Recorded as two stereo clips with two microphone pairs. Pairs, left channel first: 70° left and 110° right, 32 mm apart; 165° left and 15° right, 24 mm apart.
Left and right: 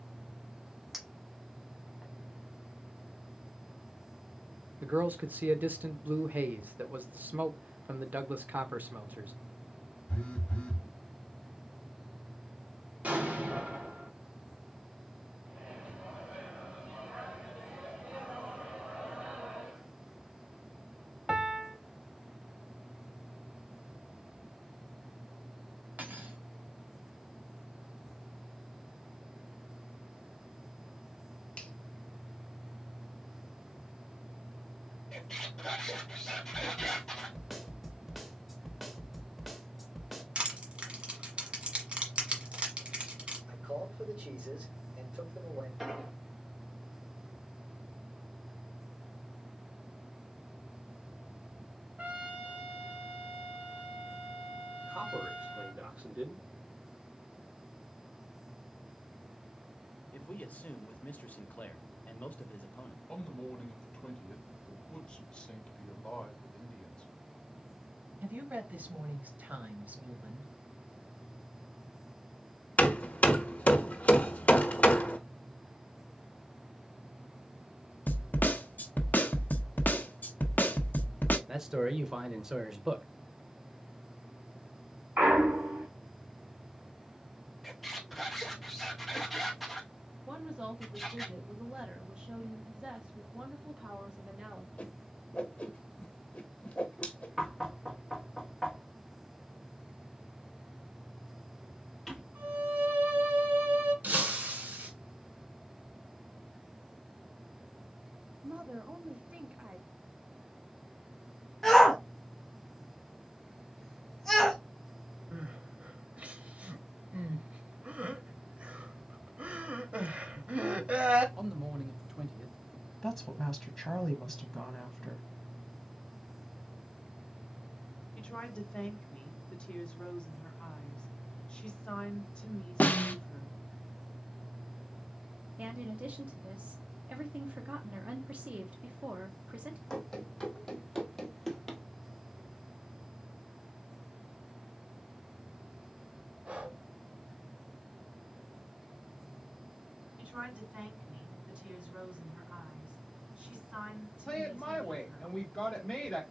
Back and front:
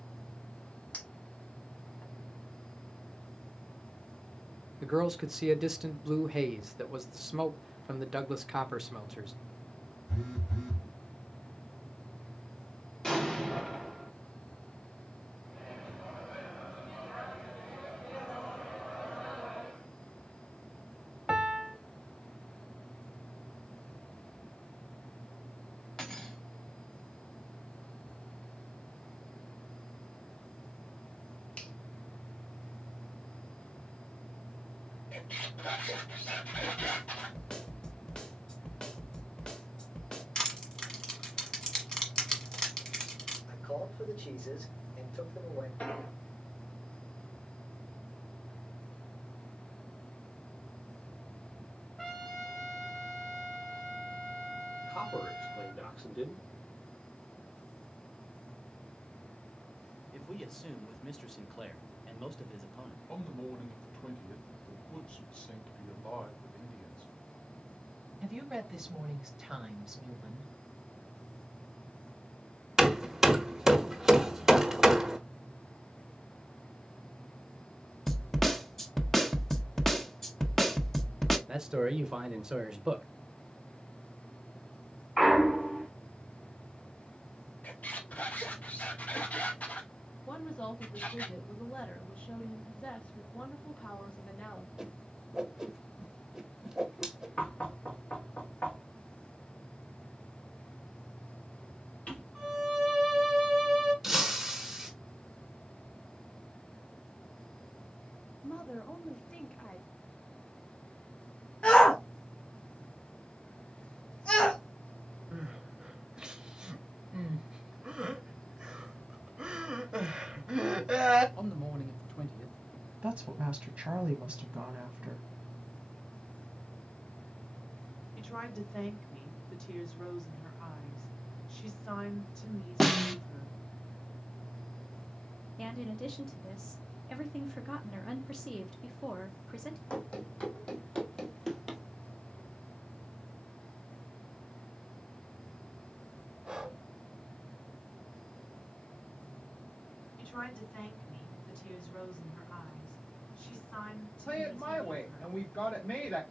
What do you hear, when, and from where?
0.9 s a clink: 165° left, 1.0 m
4.8 s a man speaking: 95° right, 0.6 m
10.1 s a phone buzzing: 95° left, 1.2 m
13.0 s an explosion: 140° right, 1.7 m
15.5 s a microwave: 150° right, 2.5 m
21.3 s a piano: 50° right, 0.6 m
26.0 s cutlery clinking: 135° right, 1.3 m
31.6 s a finger snap: 120° left, 0.8 m
35.1 s a squeak: 150° left, 2 m
36.5 s a snare drum: 165° left, 0.7 m
40.4 s crushing: 145° right, 1.3 m
43.5 s a man speaking: 165° right, 3 m
45.8 s an explosion: 165° left, 1.4 m
52.0 s a trumpet: 135° right, 1.2 m
54.9 s a man speaking: 150° right, 1.9 m
60.1 s a man speaking: 85° left, 0.8 m
63.1 s a man speaking: 130° left, 1.3 m
68.2 s a woman speaking: 90° right, 1.0 m
72.8 s hammering: 50° left, 0.8 m
78.1 s a snare drum: 80° left, 0.6 m
81.5 s a man speaking: 40° right, 0.6 m
85.2 s a clunk: 105° right, 2 m
87.6 s a squeak: 155° left, 0.9 m
90.3 s a woman speaking: 170° right, 0.9 m
94.8 s a whoosh: 50° left, 1.0 m
97.4 s knocking: 155° left, 1.5 m
102.3 s a violin: 100° right, 1.3 m
104.0 s breaking glass: 95° right, 1.7 m
108.4 s a woman speaking: 150° right, 0.7 m
111.6 s a shout: 145° left, 0.7 m
115.3 s crying: 75° right, 0.7 m
121.4 s a man speaking: straight behind, 0.7 m
123.0 s a woman speaking: straight ahead, 0.7 m
128.2 s a woman speaking: 105° left, 0.9 m
132.8 s a snare drum: 80° left, 0.5 m
135.6 s a woman speaking: 130° right, 0.6 m
139.9 s running footsteps: 140° left, 1.7 m; by 141.8 s 95° left, 0.9 m
146.4 s breathing: 70° right, 0.7 m
150.2 s a woman speaking: 160° right, 3.5 m
154.2 s a woman speaking: 150° left, 1.9 m